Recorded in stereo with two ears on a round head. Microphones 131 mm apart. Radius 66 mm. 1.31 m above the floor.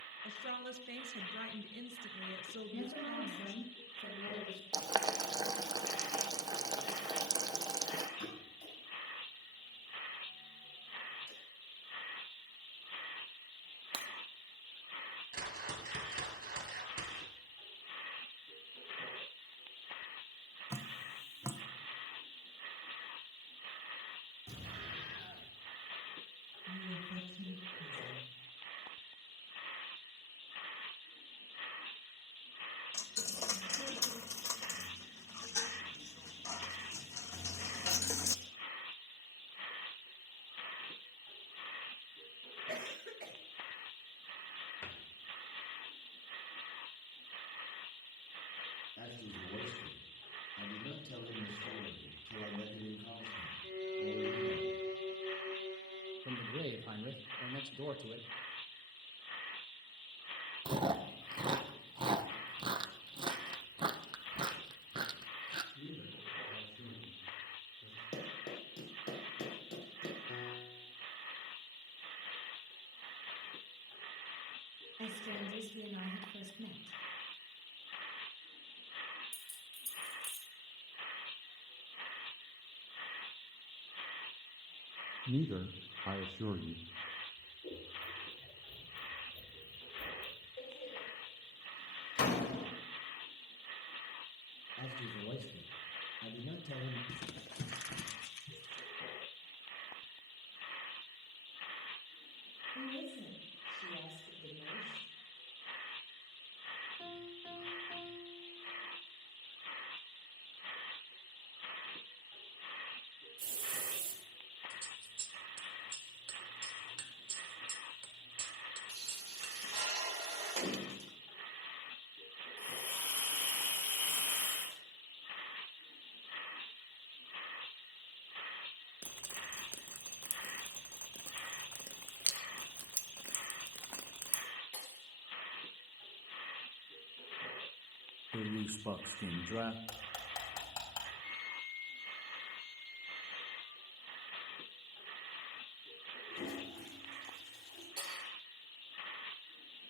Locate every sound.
0.2 s a woman speaking: 75° right (ahead or behind), 1.3 m
2.7 s a woman speaking: 80° left, 1.8 m
4.7 s boiling: 25° right (ahead or behind), 0.8 m
8.2 s a pop: 60° left (ahead or behind), 8.5 m
13.9 s breaking glass: 40° right (ahead or behind), 0.9 m
15.3 s a whoosh: 65° right (ahead or behind), 2.5 m
20.7 s dripping: 20° right (ahead or behind), 0.7 m
24.5 s an explosion: 45° right (ahead or behind), 3 m
26.7 s a woman speaking: 75° right (ahead or behind), 7 m
32.9 s a dropped coin: 20° left (ahead or behind), 0.6 m
42.7 s a cough: 65° right (ahead or behind), 1.7 m
44.8 s a cupboard door: 15° left (ahead or behind), 2 m
49.0 s a man speaking: 60° left (ahead or behind), 3.5 m
53.6 s a violin: 80° right, 1.9 m
56.2 s a man speaking: 35° right (ahead or behind), 0.9 m
60.6 s chewing: 30° right (ahead or behind), 0.7 m
65.7 s a man speaking: 70° left (ahead or behind), 4 m
68.1 s running footsteps: 50° left (ahead or behind), 3 m; by 70.2 s 70° left (ahead or behind), 3.5 m
70.3 s a piano: 60° left (ahead or behind), 0.7 m
75.0 s a woman speaking: 50° right (ahead or behind), 2.0 m
79.3 s keys jangling: centre (ahead or behind), 3 m
85.3 s a man speaking: 25° right (ahead or behind), 0.6 m
87.4 s scissors: 50° left (ahead or behind), 1.6 m
90.6 s a door slam: 75° left (ahead or behind), 4 m
94.8 s a man speaking: 70° left (ahead or behind), 1.0 m
97.1 s crumpling: 80° left, 0.9 m
102.8 s a woman speaking: 45° left (ahead or behind), 2.5 m
107.0 s a piano: 10° right (ahead or behind), 3 m
113.4 s a hiss: 60° right (ahead or behind), 2.5 m
114.7 s scissors: 35° right (ahead or behind), 1.1 m
118.9 s a pop: 45° right (ahead or behind), 2.5 m
122.6 s a hiss: 15° left (ahead or behind), 3.5 m
129.0 s dripping: 15° right (ahead or behind), 0.7 m
134.7 s breaking glass: 10° left (ahead or behind), 4.5 m
138.3 s a man speaking: 15° right (ahead or behind), 0.8 m
139.9 s cutlery clinking: 35° left (ahead or behind), 4.5 m
141.2 s a flute: 80° left, 7 m
146.3 s a toilet flushing: 75° left (ahead or behind), 7.5 m
148.0 s breaking glass: 35° right (ahead or behind), 7 m